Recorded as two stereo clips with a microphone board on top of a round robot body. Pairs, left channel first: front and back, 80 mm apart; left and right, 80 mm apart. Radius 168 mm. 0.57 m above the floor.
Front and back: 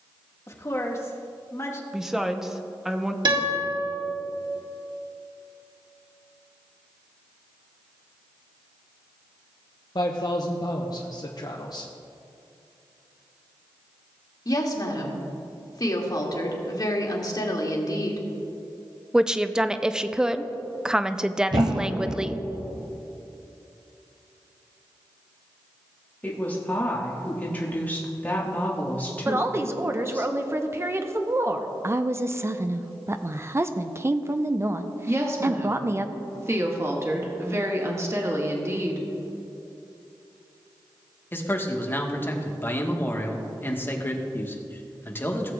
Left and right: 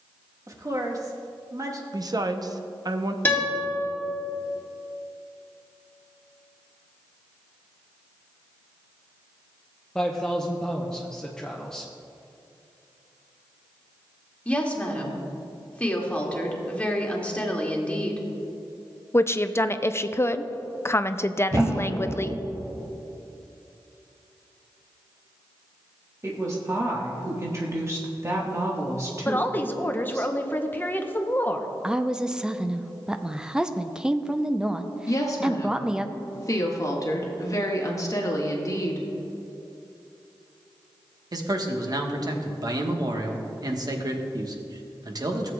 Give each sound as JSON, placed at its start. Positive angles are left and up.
{"t": 0.5, "sound": "a woman speaking", "azimuth_deg": -50, "distance_m": 1.7}
{"t": 1.9, "sound": "a woman speaking", "azimuth_deg": -95, "distance_m": 0.9}
{"t": 3.2, "sound": "a guitar", "azimuth_deg": 155, "distance_m": 3.5}
{"t": 9.9, "sound": "a man speaking", "azimuth_deg": 10, "distance_m": 0.9}
{"t": 14.4, "sound": "a woman speaking", "azimuth_deg": 20, "distance_m": 1.9}
{"t": 19.1, "sound": "a woman speaking", "azimuth_deg": 105, "distance_m": 0.6}
{"t": 21.5, "sound": "a thud", "azimuth_deg": -150, "distance_m": 0.6}
{"t": 26.2, "sound": "a woman speaking", "azimuth_deg": -60, "distance_m": 1.4}
{"t": 29.2, "sound": "a woman speaking", "azimuth_deg": 140, "distance_m": 0.9}
{"t": 31.8, "sound": "a woman speaking", "azimuth_deg": -165, "distance_m": 0.7}
{"t": 35.1, "sound": "a woman speaking", "azimuth_deg": 130, "distance_m": 1.6}
{"t": 41.3, "sound": "a man speaking", "azimuth_deg": -60, "distance_m": 1.4}